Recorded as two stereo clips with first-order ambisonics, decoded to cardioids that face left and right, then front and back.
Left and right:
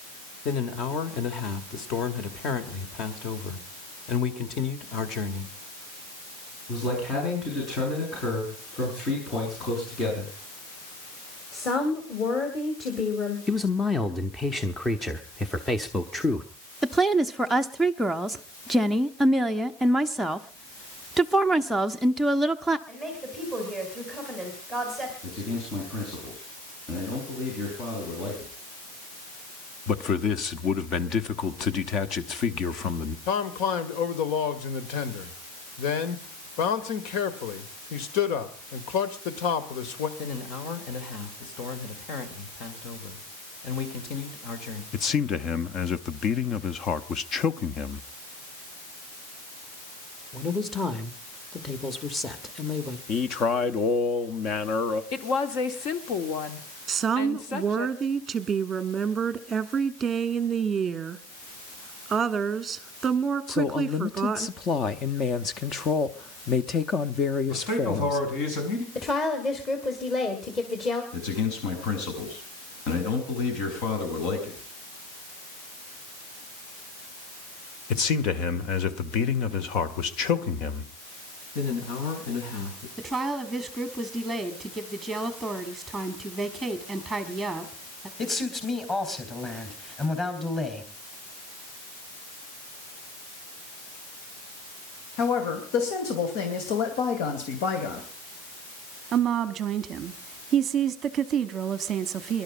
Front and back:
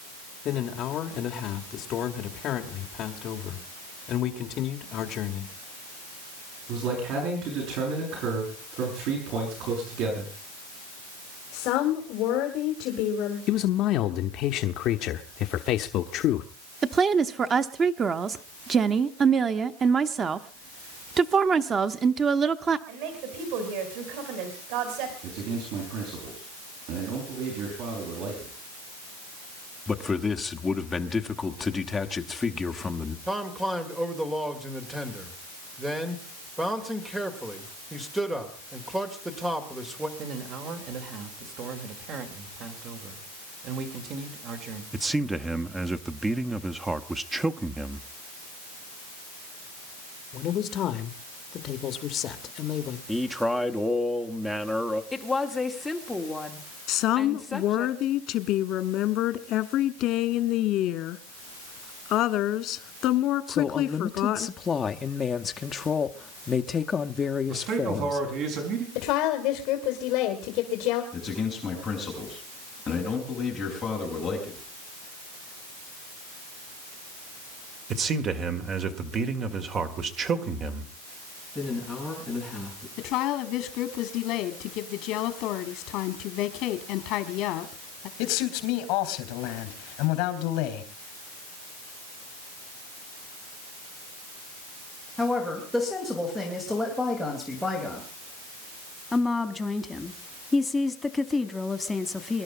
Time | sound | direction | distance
0.5 | a man speaking | 50° left | 2 m
6.7 | a man speaking | 150° left | 7 m
11.5 | a woman speaking | 35° left | 2.5 m
13.5 | a man speaking | 10° left | 0.7 m
16.8 | a woman speaking | 170° right | 0.6 m
22.9 | a woman speaking | straight behind | 3.5 m
25.2 | a man speaking | 145° left | 5 m
29.9 | a man speaking | 70° left | 1.1 m
33.3 | a man speaking | 95° left | 2 m
40.2 | a man speaking | 135° left | 3 m
44.9 | a man speaking | 105° left | 0.6 m
50.3 | a man speaking | 20° left | 1.3 m
53.1 | a man speaking | 95° left | 0.9 m
55.1 | a woman speaking | 85° left | 1.8 m
56.9 | a woman speaking | 25° right | 1.1 m
63.5 | a woman speaking | 55° left | 0.7 m
67.5 | a man speaking | 135° left | 5.5 m
69.0 | a woman speaking | 25° left | 2 m
71.1 | a man speaking | 75° left | 7.5 m
77.9 | a man speaking | 120° left | 1.7 m
81.5 | a man speaking | 90° left | 7.5 m
83.0 | a woman speaking | 5° right | 1.5 m
88.2 | a man speaking | 20° left | 3.5 m
95.2 | a woman speaking | 90° left | 3 m
99.1 | a woman speaking | 75° right | 0.9 m